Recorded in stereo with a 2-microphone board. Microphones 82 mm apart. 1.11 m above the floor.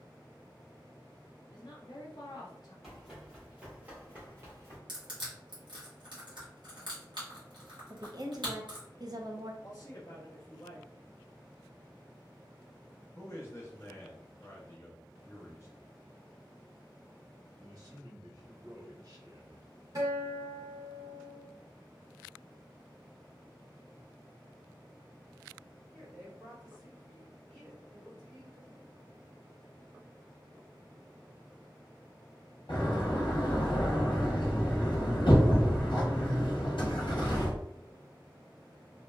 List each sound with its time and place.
1.5 s a woman speaking: 60° left (ahead or behind), 0.5 m
2.8 s running footsteps: 5° right (ahead or behind), 1.6 m; by 4.8 s 35° right (ahead or behind), 1.3 m
4.9 s crushing: 65° right (ahead or behind), 1.5 m
7.9 s a woman speaking: 55° right (ahead or behind), 0.5 m
9.6 s a man speaking: 40° left (ahead or behind), 0.8 m
13.2 s a man speaking: 35° left (ahead or behind), 0.6 m
17.6 s a man speaking: 50° right (ahead or behind), 1.3 m
19.9 s a guitar: 45° right (ahead or behind), 1.2 m
25.9 s a woman speaking: 40° right (ahead or behind), 1.5 m
32.7 s a door slam: 85° left, 0.9 m